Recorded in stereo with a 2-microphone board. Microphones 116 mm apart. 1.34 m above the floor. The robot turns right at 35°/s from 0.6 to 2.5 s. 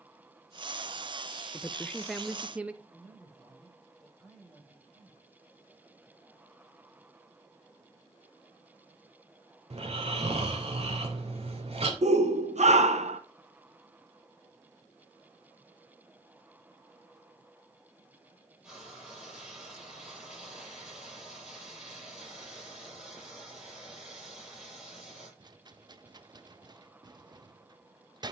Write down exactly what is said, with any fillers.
The patrician families became a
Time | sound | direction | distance
1.5 | a man speaking | 160° left | 0.6 m
2.9 | a man speaking | 5° right (ahead or behind) | 6 m
9.7 | snoring | 60° right (ahead or behind) | 2.5 m
12.0 | a shout | 75° right (ahead or behind) | 1.2 m
18.6 | frying | 5° right (ahead or behind) | 8 m
25.4 | a rattle | 35° right (ahead or behind) | 0.6 m